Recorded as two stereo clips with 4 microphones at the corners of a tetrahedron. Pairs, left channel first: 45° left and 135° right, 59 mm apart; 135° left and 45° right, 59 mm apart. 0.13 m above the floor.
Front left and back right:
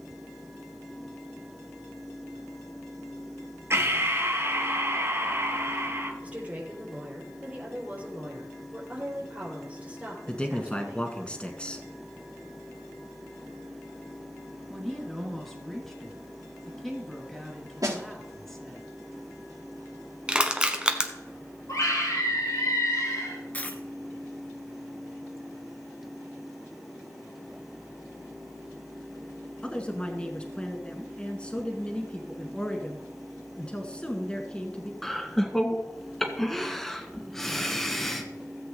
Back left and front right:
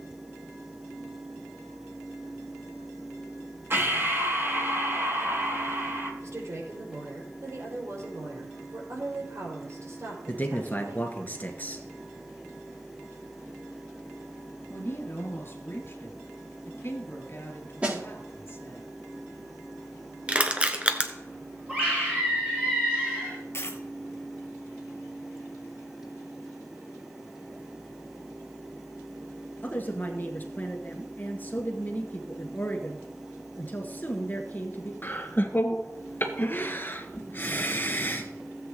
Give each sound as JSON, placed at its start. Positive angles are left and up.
{"t": 3.7, "sound": "breathing", "azimuth_deg": -95, "distance_m": 1.3}
{"t": 6.2, "sound": "a woman speaking", "azimuth_deg": -70, "distance_m": 4.0}
{"t": 10.3, "sound": "a man speaking", "azimuth_deg": 105, "distance_m": 1.4}
{"t": 14.7, "sound": "a woman speaking", "azimuth_deg": 125, "distance_m": 2.5}
{"t": 17.8, "sound": "a snare drum", "azimuth_deg": -110, "distance_m": 4.0}
{"t": 20.3, "sound": "crushing", "azimuth_deg": -85, "distance_m": 1.0}
{"t": 21.7, "sound": "a scream", "azimuth_deg": 15, "distance_m": 5.0}
{"t": 23.5, "sound": "a dropped coin", "azimuth_deg": 105, "distance_m": 1.1}
{"t": 29.6, "sound": "a woman speaking", "azimuth_deg": 105, "distance_m": 1.5}
{"t": 35.0, "sound": "laughter", "azimuth_deg": 125, "distance_m": 1.4}